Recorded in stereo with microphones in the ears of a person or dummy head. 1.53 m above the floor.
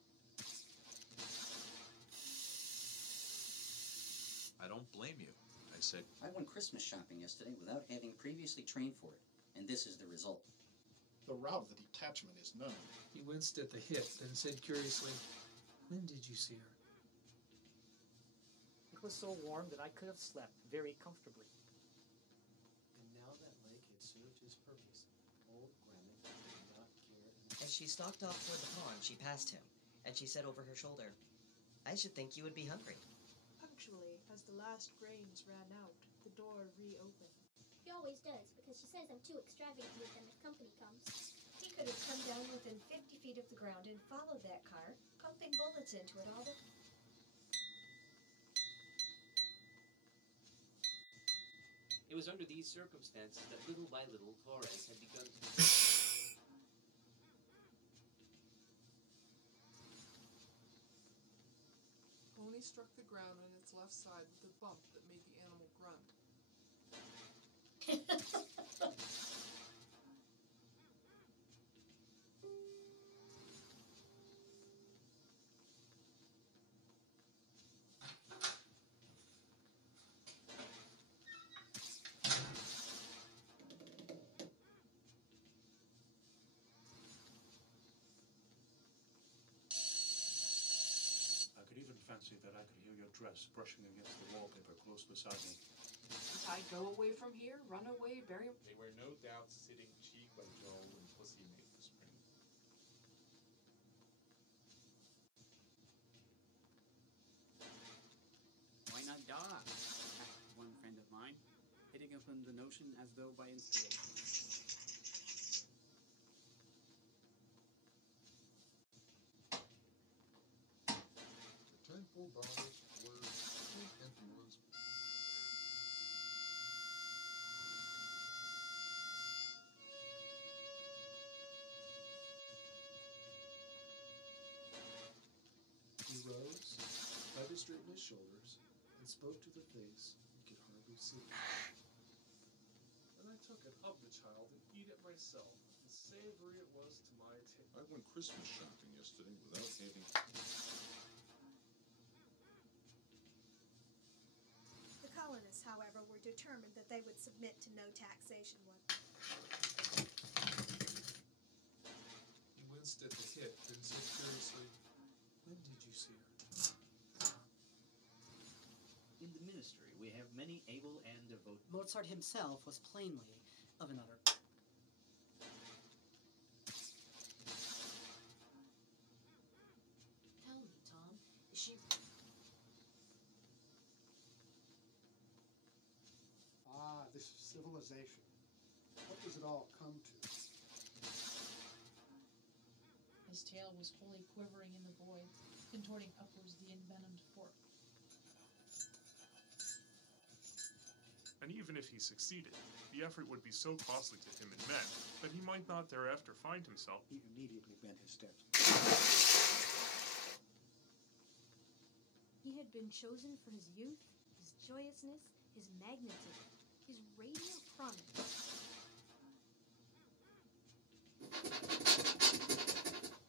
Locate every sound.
2.1 s a running tap: 50° right (ahead or behind), 2 m
4.6 s a man speaking: 75° left (ahead or behind), 0.6 m
6.2 s a man speaking: 60° left (ahead or behind), 1.0 m
11.3 s a man speaking: 55° right (ahead or behind), 1.3 m
13.1 s a man speaking: 70° right (ahead or behind), 0.9 m
18.9 s a man speaking: 10° right (ahead or behind), 0.5 m
22.9 s a man speaking: 70° right (ahead or behind), 1.6 m
27.6 s a man speaking: 45° left (ahead or behind), 0.9 m
33.6 s a woman speaking: 65° left (ahead or behind), 0.7 m
37.9 s a woman speaking: 45° right (ahead or behind), 1.4 m
41.6 s a woman speaking: 70° right (ahead or behind), 1.8 m
45.5 s a clink: 55° right (ahead or behind), 2.0 m
52.1 s a man speaking: 40° right (ahead or behind), 1.3 m
55.6 s breathing: 65° right (ahead or behind), 0.6 m
62.2 s a woman speaking: 75° right (ahead or behind), 1.2 m
67.8 s a giggle: 60° right (ahead or behind), 1.6 m
72.4 s a piano: 75° right (ahead or behind), 1.5 m
78.0 s a dog barking: 65° right (ahead or behind), 1.9 m
83.6 s tapping: 30° right (ahead or behind), 1.4 m
89.7 s a bell: 5° right (ahead or behind), 0.6 m
91.5 s a man speaking: 50° right (ahead or behind), 1.9 m
96.3 s a woman speaking: 5° left (ahead or behind), 1.4 m
98.6 s a man speaking: 30° left (ahead or behind), 1.1 m
108.9 s a man speaking: 65° right (ahead or behind), 0.6 m
113.6 s scissors: 30° right (ahead or behind), 1.6 m
119.5 s an alarm clock: 15° right (ahead or behind), 1.2 m
121.7 s a man speaking: 75° left (ahead or behind), 0.7 m
124.7 s a violin: 80° left, 0.8 m
129.8 s a violin: 15° right (ahead or behind), 1.0 m
136.1 s a man speaking: 75° right (ahead or behind), 1.5 m
141.3 s breathing: 55° right (ahead or behind), 0.7 m
143.2 s a man speaking: 75° right (ahead or behind), 1.3 m
147.7 s a man speaking: 65° right (ahead or behind), 0.9 m
150.2 s a clap: 30° left (ahead or behind), 0.9 m
155.0 s a woman speaking: 50° right (ahead or behind), 0.7 m
158.9 s crumpling: 65° left (ahead or behind), 0.8 m
162.6 s a man speaking: 85° right, 1.4 m
166.4 s a cupboard door: 80° right, 0.7 m
169.2 s a man speaking: 20° right (ahead or behind), 1.1 m
171.7 s a man speaking: 45° left (ahead or behind), 0.6 m
174.3 s a clap: 80° right, 1.3 m
180.4 s a woman speaking: 65° right (ahead or behind), 1.5 m
181.9 s a clap: 25° right (ahead or behind), 0.7 m
186.7 s a man speaking: 50° left (ahead or behind), 1.0 m
193.3 s a woman speaking: 30° right (ahead or behind), 1.5 m
198.1 s cutlery clinking: 45° right (ahead or behind), 1.6 m
201.4 s a man speaking: 70° right (ahead or behind), 0.5 m
207.1 s a man speaking: 40° left (ahead or behind), 0.7 m
208.5 s a splash: 55° left (ahead or behind), 0.7 m
212.4 s a woman speaking: 20° left (ahead or behind), 0.6 m
218.2 s a snare drum: 60° right (ahead or behind), 1.2 m
221.2 s breathing: 60° right (ahead or behind), 1.6 m